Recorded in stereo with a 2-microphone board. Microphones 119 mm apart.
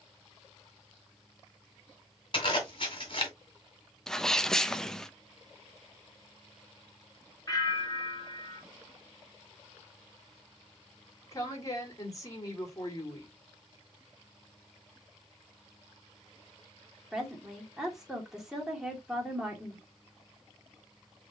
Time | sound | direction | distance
2.3 | a zipper | 45° left (ahead or behind) | 1.8 m
4.1 | a sneeze | 5° left (ahead or behind) | 0.6 m
7.5 | a bell | 25° left (ahead or behind) | 2 m
11.3 | a woman speaking | 30° left (ahead or behind) | 2.5 m
17.1 | a woman speaking | 5° right (ahead or behind) | 2 m